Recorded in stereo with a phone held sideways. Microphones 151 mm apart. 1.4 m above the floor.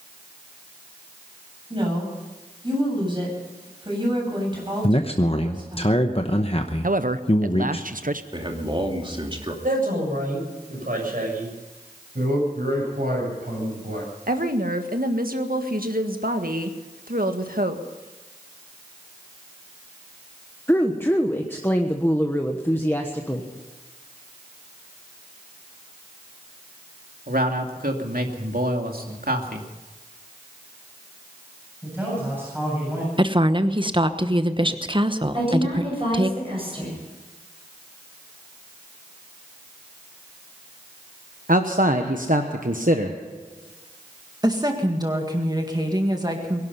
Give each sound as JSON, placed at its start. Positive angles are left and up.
{"t": 1.7, "sound": "a woman speaking", "side_deg": -30, "distance_m": 8.0}
{"t": 4.8, "sound": "a man speaking", "side_deg": 40, "distance_m": 0.9}
{"t": 6.8, "sound": "a man speaking", "side_deg": -65, "distance_m": 0.7}
{"t": 8.3, "sound": "a man speaking", "side_deg": -35, "distance_m": 2.5}
{"t": 9.6, "sound": "a man speaking", "side_deg": -65, "distance_m": 7.5}
{"t": 12.2, "sound": "a man speaking", "side_deg": -65, "distance_m": 8.5}
{"t": 14.3, "sound": "a woman speaking", "side_deg": -70, "distance_m": 1.7}
{"t": 20.7, "sound": "a woman speaking", "side_deg": 15, "distance_m": 1.2}
{"t": 27.3, "sound": "a man speaking", "side_deg": -75, "distance_m": 2.5}
{"t": 31.8, "sound": "a man speaking", "side_deg": -15, "distance_m": 7.5}
{"t": 33.2, "sound": "a woman speaking", "side_deg": -35, "distance_m": 1.0}
{"t": 35.3, "sound": "a woman speaking", "side_deg": -35, "distance_m": 8.5}
{"t": 41.5, "sound": "a man speaking", "side_deg": -60, "distance_m": 1.1}
{"t": 44.4, "sound": "a woman speaking", "side_deg": -25, "distance_m": 1.9}